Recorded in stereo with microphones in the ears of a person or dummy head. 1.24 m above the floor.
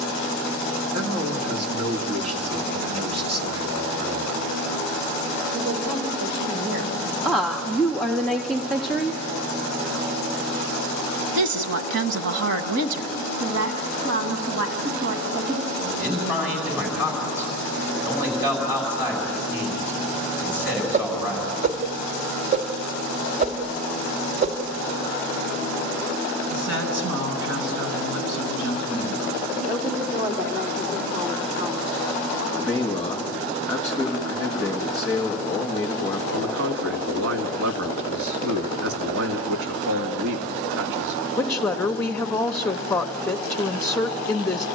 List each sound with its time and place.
0.9 s a man speaking: 50° right (ahead or behind), 2 m
5.5 s a woman speaking: 70° right (ahead or behind), 3 m
7.2 s a woman speaking: 5° left (ahead or behind), 0.7 m
11.3 s a woman speaking: 70° right (ahead or behind), 1.3 m
13.4 s a woman speaking: 80° right, 2.5 m
15.8 s a man speaking: 5° right (ahead or behind), 7.5 m
20.9 s a whoosh: 50° right (ahead or behind), 1.4 m
26.5 s a woman speaking: 80° right, 6 m
29.6 s a woman speaking: 40° right (ahead or behind), 3.5 m
32.6 s a man speaking: 15° left (ahead or behind), 1.9 m
36.3 s a man speaking: 85° right, 2.5 m
41.4 s a woman speaking: 15° left (ahead or behind), 0.9 m